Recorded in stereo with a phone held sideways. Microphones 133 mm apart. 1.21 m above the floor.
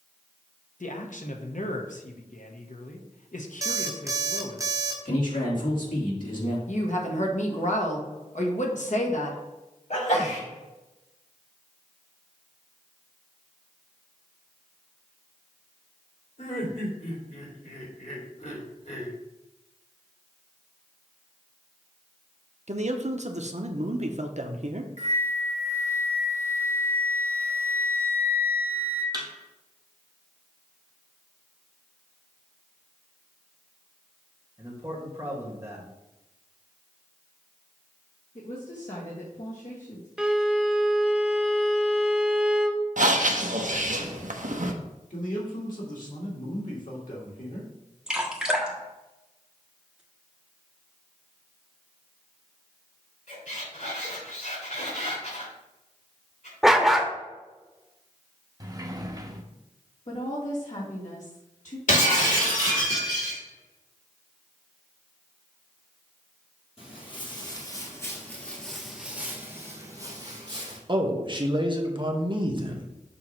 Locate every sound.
0.8 s a man speaking: 70° left (ahead or behind), 1.0 m
3.6 s an alarm clock: 25° right (ahead or behind), 1.0 m
5.0 s a man speaking: 75° left (ahead or behind), 2.5 m
6.7 s a woman speaking: 65° left (ahead or behind), 1.4 m
9.9 s a sneeze: 65° left (ahead or behind), 3 m
16.4 s laughter: 60° left (ahead or behind), 2.5 m
22.7 s a man speaking: 60° right (ahead or behind), 0.8 m
25.0 s a flute: 55° right (ahead or behind), 1.6 m
29.1 s a thud: 30° right (ahead or behind), 1.5 m
34.6 s a man speaking: 20° right (ahead or behind), 1.8 m
38.4 s a woman speaking: 65° left (ahead or behind), 1.4 m
40.2 s a violin: 5° right (ahead or behind), 0.6 m
43.0 s breathing: 75° right (ahead or behind), 0.8 m
45.1 s a man speaking: 80° left, 1.7 m
48.1 s dripping: 5° right (ahead or behind), 1.4 m
53.3 s a squeak: 70° left (ahead or behind), 3 m
56.6 s a dog barking: centre (ahead or behind), 0.8 m
58.6 s a sliding door: 25° right (ahead or behind), 0.7 m
60.1 s a woman speaking: 65° left (ahead or behind), 2.5 m
61.9 s breaking glass: 80° left, 3 m
66.8 s footsteps: 45° left (ahead or behind), 2 m; by 70.8 s 40° right (ahead or behind), 2.5 m
70.9 s a man speaking: 40° right (ahead or behind), 1.0 m